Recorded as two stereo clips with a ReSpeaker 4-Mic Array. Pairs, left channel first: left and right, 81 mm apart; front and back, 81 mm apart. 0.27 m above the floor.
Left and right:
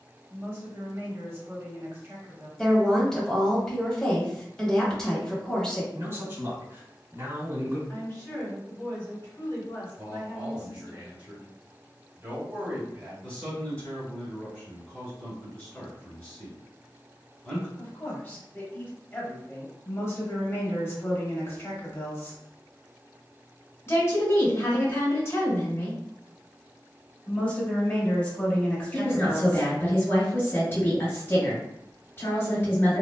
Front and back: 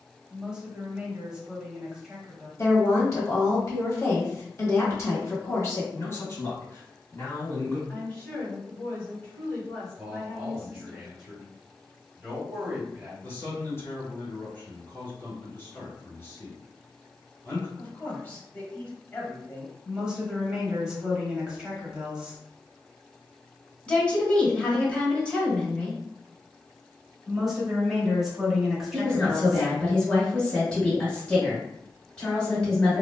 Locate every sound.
0.3 s a woman speaking: 110° right, 1.0 m
2.6 s a woman speaking: 15° left, 1.1 m
5.9 s a man speaking: 40° right, 1.7 m
7.9 s a woman speaking: 60° left, 1.3 m
10.0 s a man speaking: 100° right, 1.6 m
13.2 s a man speaking: 35° left, 1.8 m
17.8 s a man speaking: 50° left, 1.0 m
19.9 s a woman speaking: 110° left, 1.0 m
23.9 s a woman speaking: 65° left, 1.0 m
27.3 s a woman speaking: 100° left, 0.9 m
28.9 s a woman speaking: 70° left, 1.7 m